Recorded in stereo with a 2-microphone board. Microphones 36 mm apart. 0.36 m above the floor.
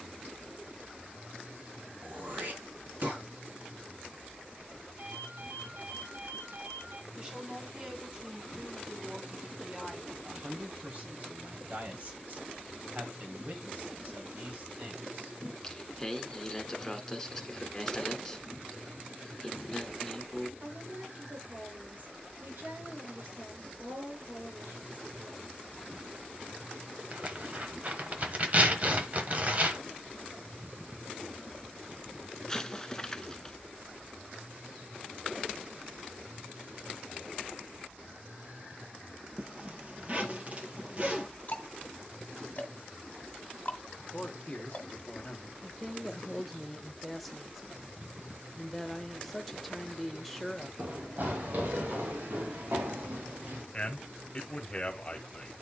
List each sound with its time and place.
2.0 s throat clearing: 60° right (ahead or behind), 2.5 m
5.0 s a ringtone: 85° right, 5 m
7.2 s a woman speaking: 25° right (ahead or behind), 2.5 m
10.2 s a man speaking: 45° right (ahead or behind), 2.5 m
15.4 s singing: 5° left (ahead or behind), 1.5 m
20.6 s a woman speaking: 80° right, 6.5 m
27.1 s tearing paper: 45° right (ahead or behind), 1.0 m
32.5 s an explosion: 15° left (ahead or behind), 0.5 m
39.4 s a zipper: 35° right (ahead or behind), 2.0 m
41.5 s ticking: 45° left (ahead or behind), 1.7 m
44.1 s a man speaking: 30° left (ahead or behind), 1.1 m
45.6 s a woman speaking: 5° left (ahead or behind), 0.9 m
50.8 s running footsteps: 55° right (ahead or behind), 3.5 m; by 53.6 s 80° right, 3.5 m
53.7 s a man speaking: 25° left (ahead or behind), 1.5 m